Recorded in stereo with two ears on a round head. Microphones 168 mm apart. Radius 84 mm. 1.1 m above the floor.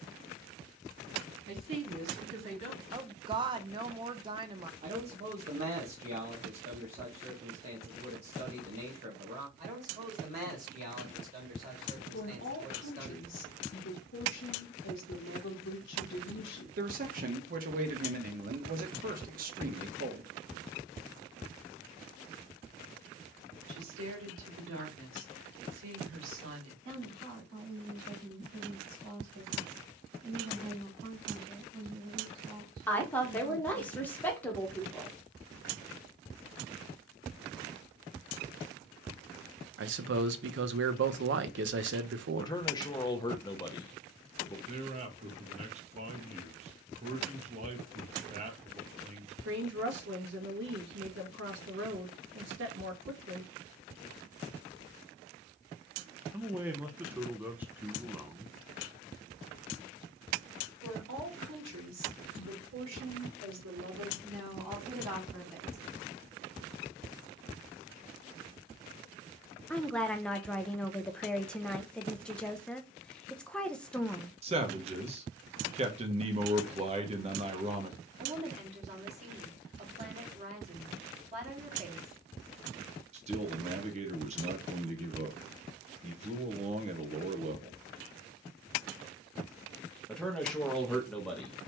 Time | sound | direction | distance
1.5 | a woman speaking | 70° right (ahead or behind) | 1.9 m
2.9 | a woman speaking | 25° right (ahead or behind) | 0.5 m
4.8 | a man speaking | 35° right (ahead or behind) | 1.0 m
9.6 | a man speaking | 40° right (ahead or behind) | 1.8 m
12.1 | a woman speaking | 65° left (ahead or behind) | 1.0 m
16.8 | a man speaking | 45° right (ahead or behind) | 0.8 m
23.7 | a woman speaking | 75° right (ahead or behind) | 1.8 m
26.8 | a woman speaking | 90° right | 2.0 m
32.9 | a woman speaking | 10° left (ahead or behind) | 1.0 m
39.8 | a man speaking | 65° right (ahead or behind) | 0.6 m
42.4 | a man speaking | 20° left (ahead or behind) | 0.7 m
44.7 | a man speaking | 35° right (ahead or behind) | 1.0 m
49.5 | a woman speaking | 65° right (ahead or behind) | 1.3 m
56.3 | a man speaking | 10° right (ahead or behind) | 0.6 m
60.8 | a woman speaking | 80° right | 1.8 m
64.2 | a woman speaking | 15° right (ahead or behind) | 1.7 m
69.7 | a woman speaking | 5° left (ahead or behind) | 0.5 m
74.4 | a man speaking | 35° right (ahead or behind) | 0.8 m
78.2 | a woman speaking | 35° right (ahead or behind) | 1.7 m
83.1 | a man speaking | 35° right (ahead or behind) | 0.9 m
90.1 | a man speaking | 5° left (ahead or behind) | 0.7 m